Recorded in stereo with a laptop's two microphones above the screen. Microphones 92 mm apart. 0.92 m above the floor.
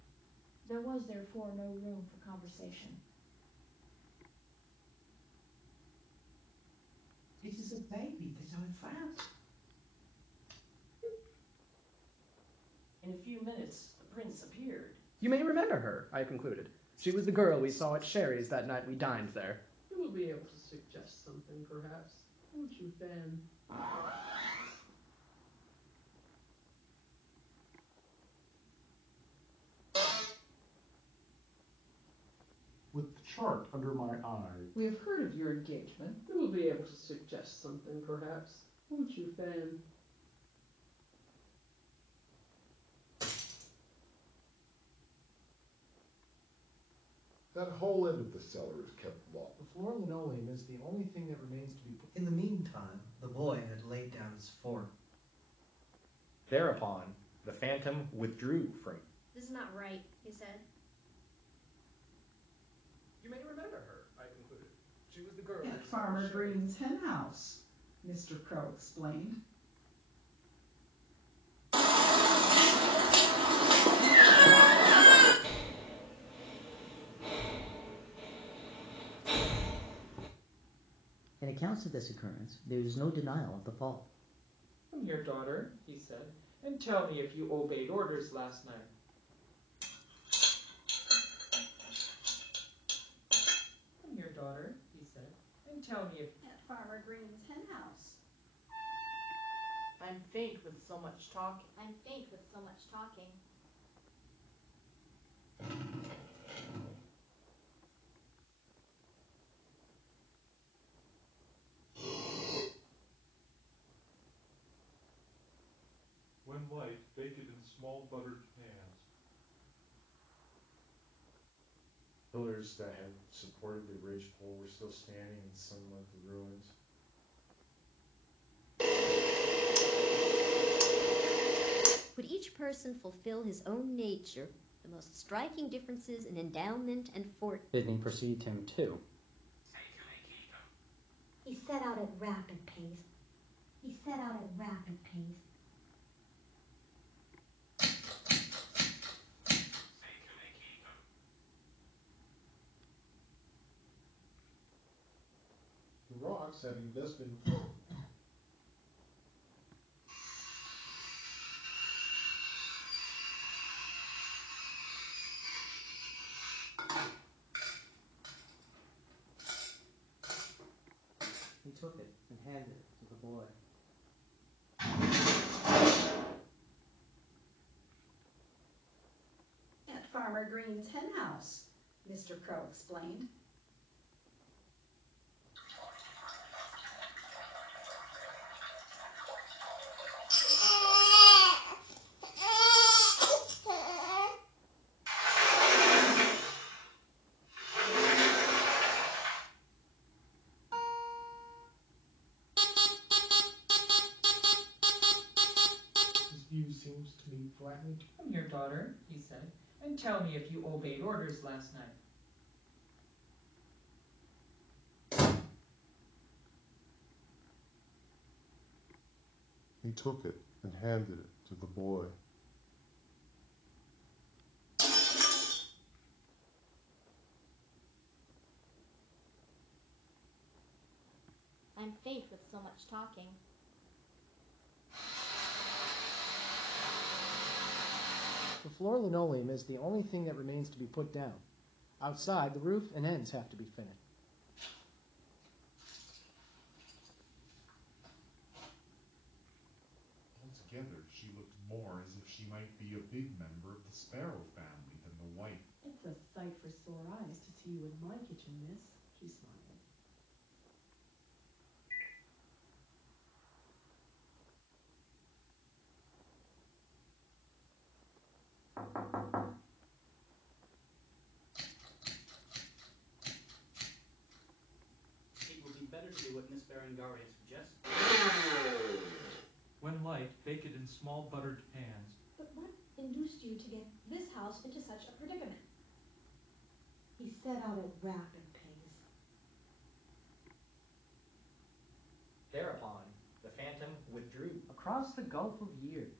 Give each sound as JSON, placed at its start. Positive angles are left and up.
{"t": 0.7, "sound": "a woman speaking", "side_deg": 25, "distance_m": 1.4}
{"t": 7.4, "sound": "a man speaking", "side_deg": -45, "distance_m": 5.0}
{"t": 9.2, "sound": "a sliding door", "side_deg": -20, "distance_m": 2.0}
{"t": 11.0, "sound": "a cowbell", "side_deg": -25, "distance_m": 3.5}
{"t": 13.0, "sound": "a woman speaking", "side_deg": -45, "distance_m": 5.5}
{"t": 15.2, "sound": "a man speaking", "side_deg": -20, "distance_m": 0.6}
{"t": 19.9, "sound": "a woman speaking", "side_deg": -35, "distance_m": 4.5}
{"t": 23.7, "sound": "a zipper", "side_deg": -75, "distance_m": 0.8}
{"t": 29.9, "sound": "a cupboard door", "side_deg": -80, "distance_m": 1.0}
{"t": 32.9, "sound": "a man speaking", "side_deg": -10, "distance_m": 2.5}
{"t": 34.8, "sound": "a woman speaking", "side_deg": 50, "distance_m": 1.3}
{"t": 36.3, "sound": "a woman speaking", "side_deg": -45, "distance_m": 1.5}
{"t": 43.2, "sound": "a dropped coin", "side_deg": -45, "distance_m": 1.6}
{"t": 47.5, "sound": "a man speaking", "side_deg": -30, "distance_m": 1.2}
{"t": 49.6, "sound": "a man speaking", "side_deg": -40, "distance_m": 3.0}
{"t": 52.1, "sound": "a man speaking", "side_deg": -45, "distance_m": 3.5}
{"t": 56.5, "sound": "a man speaking", "side_deg": 25, "distance_m": 0.8}
{"t": 59.3, "sound": "a woman speaking", "side_deg": 0, "distance_m": 1.8}
{"t": 63.2, "sound": "a man speaking", "side_deg": -20, "distance_m": 3.0}
{"t": 65.6, "sound": "a woman speaking", "side_deg": -30, "distance_m": 2.5}
{"t": 71.7, "sound": "a baby crying", "side_deg": -70, "distance_m": 0.9}
{"t": 75.4, "sound": "breathing", "side_deg": 5, "distance_m": 0.9}
{"t": 81.4, "sound": "a man speaking", "side_deg": 40, "distance_m": 0.7}
{"t": 84.9, "sound": "a woman speaking", "side_deg": -55, "distance_m": 1.8}
{"t": 89.8, "sound": "a rattle", "side_deg": -60, "distance_m": 2.0}
{"t": 94.0, "sound": "a woman speaking", "side_deg": 35, "distance_m": 1.5}
{"t": 96.4, "sound": "a woman speaking", "side_deg": -60, "distance_m": 1.9}
{"t": 98.7, "sound": "a trumpet", "side_deg": 15, "distance_m": 1.3}
{"t": 100.0, "sound": "a woman speaking", "side_deg": -25, "distance_m": 1.2}
{"t": 101.8, "sound": "a woman speaking", "side_deg": -60, "distance_m": 3.0}
{"t": 105.6, "sound": "dripping", "side_deg": -25, "distance_m": 4.5}
{"t": 112.0, "sound": "breathing", "side_deg": -35, "distance_m": 3.0}
{"t": 116.5, "sound": "a man speaking", "side_deg": -60, "distance_m": 2.0}
{"t": 122.3, "sound": "a man speaking", "side_deg": 0, "distance_m": 1.7}
{"t": 128.8, "sound": "a camera shutter", "side_deg": -15, "distance_m": 1.3}
{"t": 132.2, "sound": "a woman speaking", "side_deg": 0, "distance_m": 0.7}
{"t": 137.7, "sound": "a man speaking", "side_deg": -55, "distance_m": 0.6}
{"t": 139.7, "sound": "whispering", "side_deg": -30, "distance_m": 1.0}
{"t": 141.4, "sound": "a woman speaking", "side_deg": -20, "distance_m": 2.5}
{"t": 143.8, "sound": "a woman speaking", "side_deg": -25, "distance_m": 4.5}
{"t": 147.8, "sound": "scissors", "side_deg": -25, "distance_m": 2.0}
{"t": 149.9, "sound": "whispering", "side_deg": -45, "distance_m": 3.5}
{"t": 156.1, "sound": "a man speaking", "side_deg": -60, "distance_m": 1.7}
{"t": 157.4, "sound": "a cough", "side_deg": 55, "distance_m": 1.5}
{"t": 160.1, "sound": "cutlery clinking", "side_deg": -50, "distance_m": 4.0}
{"t": 166.8, "sound": "dishes clattering", "side_deg": -45, "distance_m": 1.2}
{"t": 171.6, "sound": "a man speaking", "side_deg": -40, "distance_m": 1.0}
{"t": 174.8, "sound": "a splash", "side_deg": -45, "distance_m": 4.5}
{"t": 179.9, "sound": "a woman speaking", "side_deg": -55, "distance_m": 2.5}
{"t": 185.6, "sound": "a running tap", "side_deg": -45, "distance_m": 4.0}
{"t": 190.3, "sound": "a baby crying", "side_deg": 50, "distance_m": 1.0}
{"t": 195.1, "sound": "a sliding door", "side_deg": -45, "distance_m": 3.0}
{"t": 200.7, "sound": "a guitar", "side_deg": -55, "distance_m": 2.5}
{"t": 202.6, "sound": "an alarm", "side_deg": -65, "distance_m": 0.9}
{"t": 206.3, "sound": "a man speaking", "side_deg": -60, "distance_m": 3.0}
{"t": 208.2, "sound": "a woman speaking", "side_deg": -50, "distance_m": 4.0}
{"t": 215.1, "sound": "a door slam", "side_deg": 10, "distance_m": 1.9}
{"t": 219.8, "sound": "a man speaking", "side_deg": 50, "distance_m": 0.5}
{"t": 224.8, "sound": "breaking glass", "side_deg": -35, "distance_m": 2.0}
{"t": 231.8, "sound": "a woman speaking", "side_deg": -70, "distance_m": 0.8}
{"t": 234.9, "sound": "sawing", "side_deg": -40, "distance_m": 3.5}
{"t": 238.6, "sound": "a man speaking", "side_deg": 50, "distance_m": 0.6}
{"t": 244.6, "sound": "a zipper", "side_deg": -40, "distance_m": 4.5}
{"t": 250.3, "sound": "a man speaking", "side_deg": -25, "distance_m": 4.5}
{"t": 255.8, "sound": "a woman speaking", "side_deg": -35, "distance_m": 4.0}
{"t": 261.9, "sound": "a microwave", "side_deg": 40, "distance_m": 1.1}
{"t": 268.8, "sound": "knocking", "side_deg": -25, "distance_m": 2.5}
{"t": 271.6, "sound": "scissors", "side_deg": 0, "distance_m": 1.7}
{"t": 275.5, "sound": "a man speaking", "side_deg": -10, "distance_m": 1.5}
{"t": 277.8, "sound": "a blender", "side_deg": -30, "distance_m": 4.0}
{"t": 279.8, "sound": "a man speaking", "side_deg": -30, "distance_m": 2.5}
{"t": 282.4, "sound": "a woman speaking", "side_deg": 60, "distance_m": 1.9}
{"t": 287.2, "sound": "a woman speaking", "side_deg": -65, "distance_m": 1.5}
{"t": 292.5, "sound": "a man speaking", "side_deg": -45, "distance_m": 3.5}
{"t": 294.7, "sound": "a man speaking", "side_deg": 25, "distance_m": 1.5}